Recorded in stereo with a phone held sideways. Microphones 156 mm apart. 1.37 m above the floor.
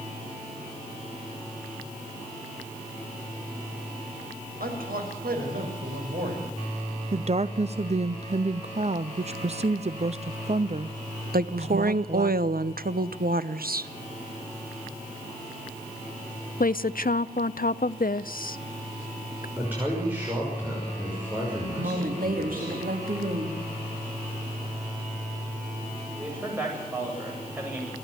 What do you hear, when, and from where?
4.6 s a man speaking: 85° right, 5.5 m
7.1 s a woman speaking: 45° right (ahead or behind), 0.5 m
11.3 s a woman speaking: 85° right, 0.8 m
16.6 s a woman speaking: 75° left (ahead or behind), 0.5 m
19.6 s a man speaking: 15° right (ahead or behind), 6 m
21.7 s a woman speaking: 75° right (ahead or behind), 3 m
26.1 s a man speaking: 15° right (ahead or behind), 8.5 m